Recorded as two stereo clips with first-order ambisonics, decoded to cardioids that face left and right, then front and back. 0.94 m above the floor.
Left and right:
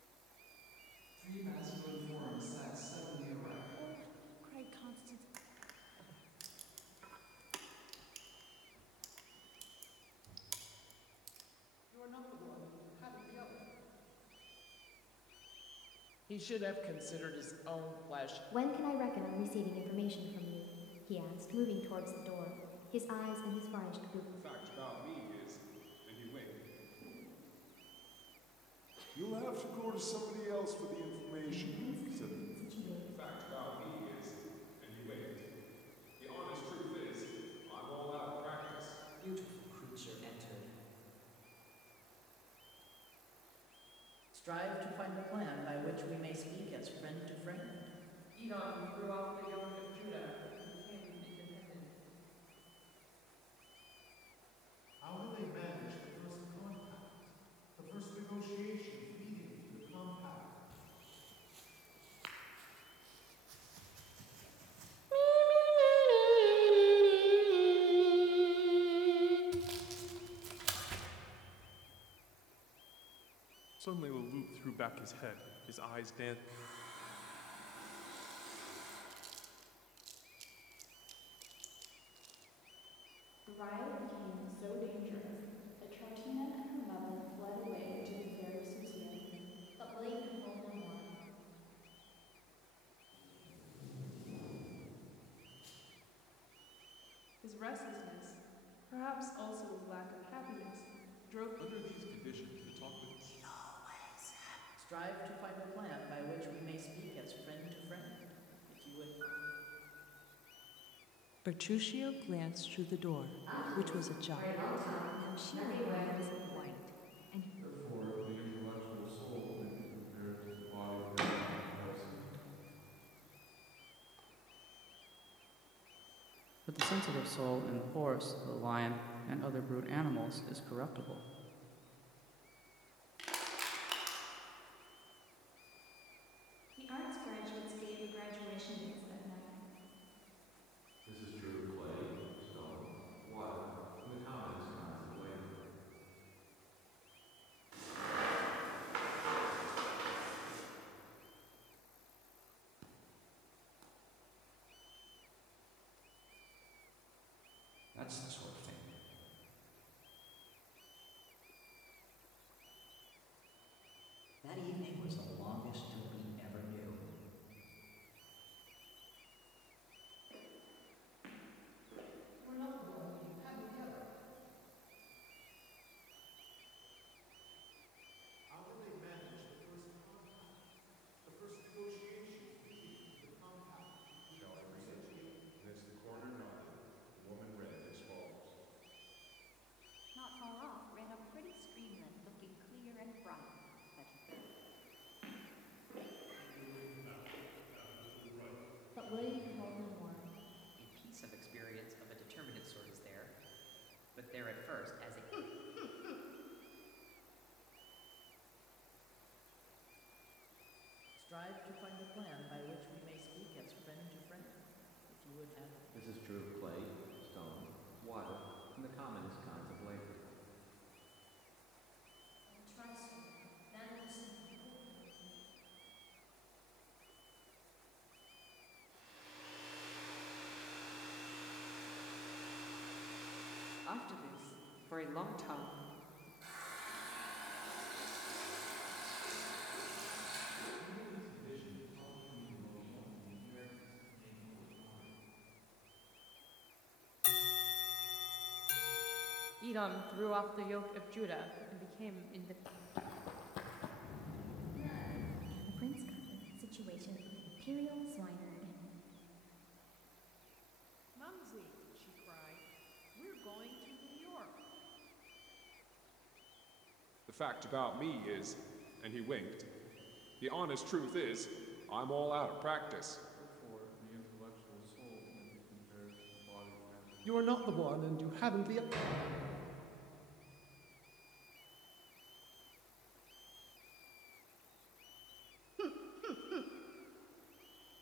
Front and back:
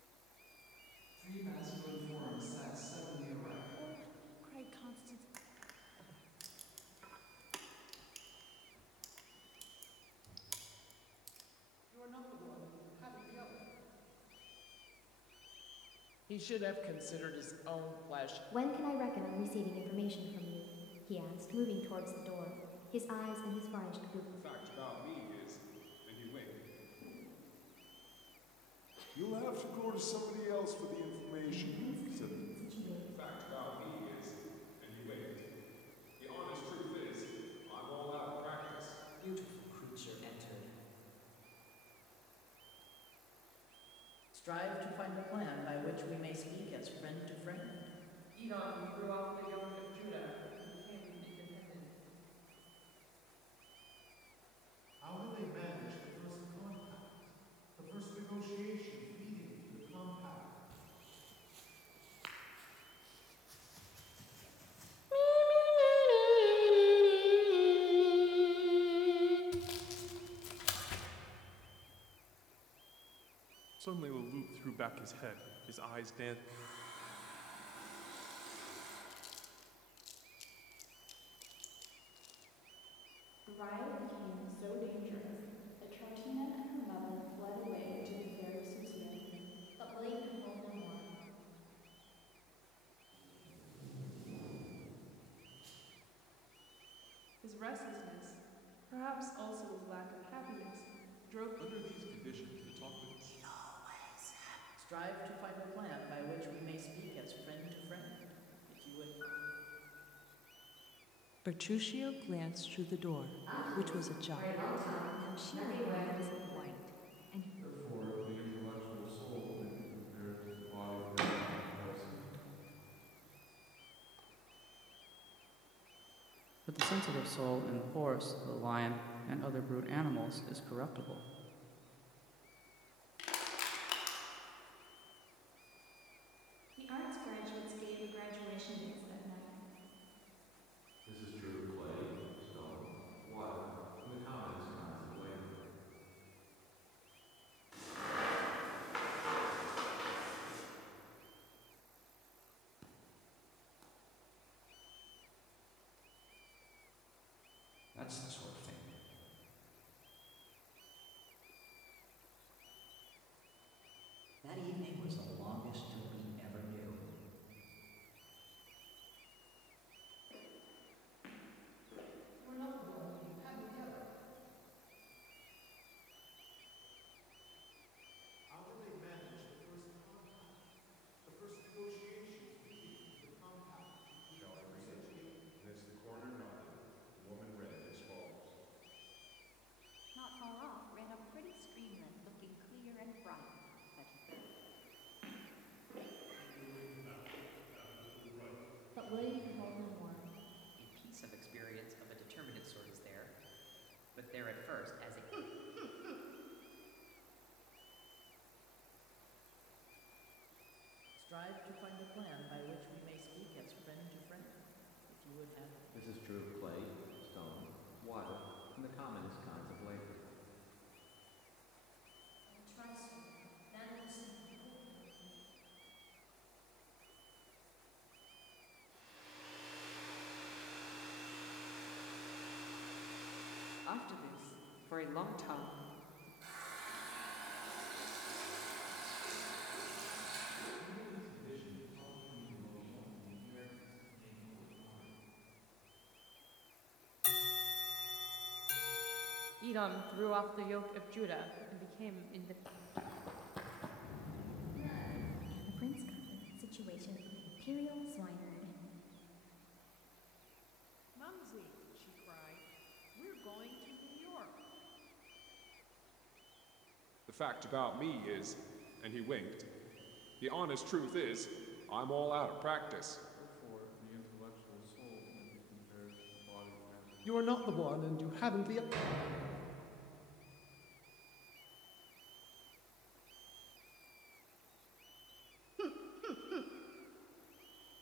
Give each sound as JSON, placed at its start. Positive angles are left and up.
{"t": 1.2, "sound": "a woman speaking", "azimuth_deg": -100, "distance_m": 6.0}
{"t": 3.8, "sound": "a woman speaking", "azimuth_deg": -105, "distance_m": 0.8}
{"t": 5.3, "sound": "crushing", "azimuth_deg": -115, "distance_m": 0.9}
{"t": 11.9, "sound": "a man speaking", "azimuth_deg": 110, "distance_m": 2.5}
{"t": 16.3, "sound": "a woman speaking", "azimuth_deg": 25, "distance_m": 0.9}
{"t": 18.5, "sound": "a woman speaking", "azimuth_deg": 55, "distance_m": 1.0}
{"t": 24.3, "sound": "a man speaking", "azimuth_deg": -30, "distance_m": 1.9}
{"t": 27.0, "sound": "footsteps", "azimuth_deg": -20, "distance_m": 4.0}
{"t": 29.1, "sound": "a man speaking", "azimuth_deg": -10, "distance_m": 1.4}
{"t": 31.5, "sound": "a woman speaking", "azimuth_deg": 110, "distance_m": 4.0}
{"t": 33.1, "sound": "a man speaking", "azimuth_deg": 20, "distance_m": 4.5}
{"t": 39.2, "sound": "a man speaking", "azimuth_deg": -20, "distance_m": 2.5}
{"t": 44.3, "sound": "a man speaking", "azimuth_deg": -35, "distance_m": 2.0}
{"t": 48.4, "sound": "a woman speaking", "azimuth_deg": -160, "distance_m": 4.0}
{"t": 55.0, "sound": "a man speaking", "azimuth_deg": 105, "distance_m": 3.5}
{"t": 60.7, "sound": "footsteps", "azimuth_deg": 170, "distance_m": 1.3}
{"t": 65.1, "sound": "singing", "azimuth_deg": -65, "distance_m": 0.8}
{"t": 69.5, "sound": "sawing", "azimuth_deg": -35, "distance_m": 1.1}
{"t": 73.8, "sound": "a man speaking", "azimuth_deg": 125, "distance_m": 0.6}
{"t": 76.5, "sound": "a running tap", "azimuth_deg": -145, "distance_m": 5.5}
{"t": 79.1, "sound": "chewing", "azimuth_deg": -45, "distance_m": 0.8}
{"t": 83.5, "sound": "a woman speaking", "azimuth_deg": 35, "distance_m": 2.5}
{"t": 89.8, "sound": "a woman speaking", "azimuth_deg": 25, "distance_m": 4.0}
{"t": 93.1, "sound": "tape being pulled", "azimuth_deg": 120, "distance_m": 2.5}
{"t": 97.4, "sound": "a woman speaking", "azimuth_deg": 135, "distance_m": 1.7}
{"t": 101.6, "sound": "a man speaking", "azimuth_deg": 115, "distance_m": 1.5}
{"t": 103.2, "sound": "whispering", "azimuth_deg": 155, "distance_m": 1.7}
{"t": 104.8, "sound": "a man speaking", "azimuth_deg": -145, "distance_m": 1.8}
{"t": 109.2, "sound": "a piano", "azimuth_deg": -60, "distance_m": 6.0}
{"t": 111.5, "sound": "a woman speaking", "azimuth_deg": 60, "distance_m": 0.5}
{"t": 113.5, "sound": "a woman speaking", "azimuth_deg": -125, "distance_m": 6.0}
{"t": 115.2, "sound": "a woman speaking", "azimuth_deg": 70, "distance_m": 0.9}
{"t": 117.6, "sound": "a man speaking", "azimuth_deg": -115, "distance_m": 6.0}
{"t": 121.2, "sound": "a door slam", "azimuth_deg": -145, "distance_m": 1.6}
{"t": 126.7, "sound": "a man speaking", "azimuth_deg": -130, "distance_m": 0.7}
{"t": 133.2, "sound": "crushing", "azimuth_deg": -15, "distance_m": 1.8}
{"t": 136.8, "sound": "a woman speaking", "azimuth_deg": -170, "distance_m": 2.5}
{"t": 141.1, "sound": "a man speaking", "azimuth_deg": -130, "distance_m": 4.0}
{"t": 147.7, "sound": "a crack", "azimuth_deg": -90, "distance_m": 3.0}
{"t": 152.8, "sound": "an explosion", "azimuth_deg": -100, "distance_m": 1.5}
{"t": 157.9, "sound": "a man speaking", "azimuth_deg": -75, "distance_m": 2.5}
{"t": 164.4, "sound": "a man speaking", "azimuth_deg": 125, "distance_m": 3.0}
{"t": 170.3, "sound": "footsteps", "azimuth_deg": -55, "distance_m": 5.5}
{"t": 172.4, "sound": "a man speaking", "azimuth_deg": -140, "distance_m": 6.5}
{"t": 178.5, "sound": "a man speaking", "azimuth_deg": -70, "distance_m": 3.5}
{"t": 184.3, "sound": "a man speaking", "azimuth_deg": -95, "distance_m": 3.0}
{"t": 190.2, "sound": "a woman speaking", "azimuth_deg": 30, "distance_m": 1.4}
{"t": 194.3, "sound": "footsteps", "azimuth_deg": -135, "distance_m": 5.0}
{"t": 196.4, "sound": "a man speaking", "azimuth_deg": -100, "distance_m": 5.5}
{"t": 199.0, "sound": "a woman speaking", "azimuth_deg": 175, "distance_m": 1.1}
{"t": 200.8, "sound": "a man speaking", "azimuth_deg": -150, "distance_m": 1.4}
{"t": 205.3, "sound": "laughter", "azimuth_deg": 120, "distance_m": 1.8}
{"t": 211.2, "sound": "a man speaking", "azimuth_deg": 180, "distance_m": 1.0}
{"t": 215.9, "sound": "a man speaking", "azimuth_deg": -35, "distance_m": 1.2}
{"t": 222.5, "sound": "a woman speaking", "azimuth_deg": 20, "distance_m": 5.0}
{"t": 228.9, "sound": "a hair dryer", "azimuth_deg": -120, "distance_m": 5.5}
{"t": 233.9, "sound": "a woman speaking", "azimuth_deg": 5, "distance_m": 1.3}
{"t": 236.4, "sound": "a running tap", "azimuth_deg": -140, "distance_m": 3.5}
{"t": 240.8, "sound": "a man speaking", "azimuth_deg": -120, "distance_m": 6.5}
{"t": 247.2, "sound": "a bell", "azimuth_deg": 60, "distance_m": 0.9}
{"t": 249.6, "sound": "a woman speaking", "azimuth_deg": -165, "distance_m": 0.8}
{"t": 252.7, "sound": "running footsteps", "azimuth_deg": 65, "distance_m": 1.9}
{"t": 254.0, "sound": "a child speaking", "azimuth_deg": 40, "distance_m": 1.3}
{"t": 255.5, "sound": "a woman speaking", "azimuth_deg": -40, "distance_m": 1.3}
{"t": 261.1, "sound": "a woman speaking", "azimuth_deg": -15, "distance_m": 1.1}
{"t": 267.3, "sound": "a man speaking", "azimuth_deg": -145, "distance_m": 0.7}
{"t": 273.4, "sound": "a man speaking", "azimuth_deg": -20, "distance_m": 1.6}
{"t": 277.2, "sound": "a man speaking", "azimuth_deg": -60, "distance_m": 0.6}
{"t": 278.9, "sound": "a door slam", "azimuth_deg": -150, "distance_m": 2.5}
{"t": 285.8, "sound": "laughter", "azimuth_deg": -120, "distance_m": 0.5}